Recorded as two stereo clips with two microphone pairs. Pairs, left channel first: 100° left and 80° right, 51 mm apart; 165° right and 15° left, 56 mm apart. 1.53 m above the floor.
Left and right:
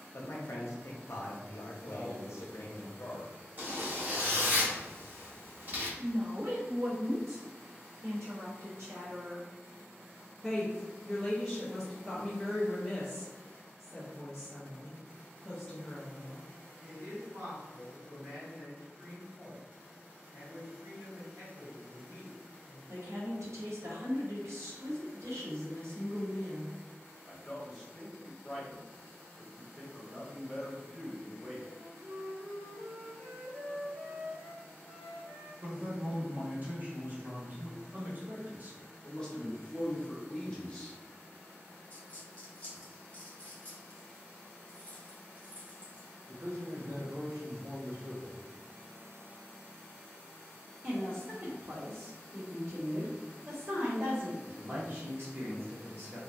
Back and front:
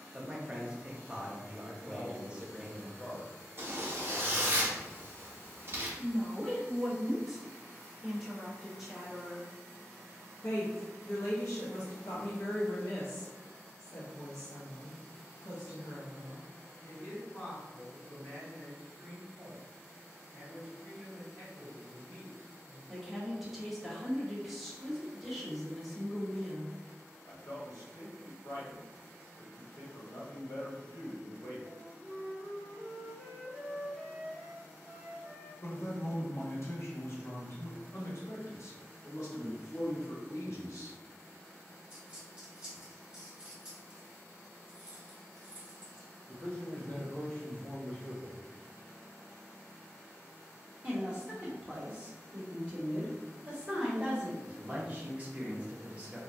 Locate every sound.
0.1 s a man speaking: 85° left, 0.7 m
1.9 s a man speaking: 125° left, 0.9 m
3.6 s a zipper: 30° right, 0.8 m
6.0 s a woman speaking: 70° right, 1.2 m
10.4 s a woman speaking: 170° right, 0.7 m
16.8 s a man speaking: 85° right, 1.8 m
22.9 s a woman speaking: 75° right, 1.0 m
27.3 s a man speaking: 175° right, 1.3 m
31.6 s a flute: 40° right, 0.8 m
35.6 s a man speaking: 135° right, 0.8 m
39.0 s a man speaking: 170° left, 1.1 m
41.9 s a dropped coin: 75° left, 1.5 m
46.3 s a man speaking: 95° right, 1.0 m
50.8 s a woman speaking: 60° right, 1.4 m
54.4 s a man speaking: 50° right, 1.1 m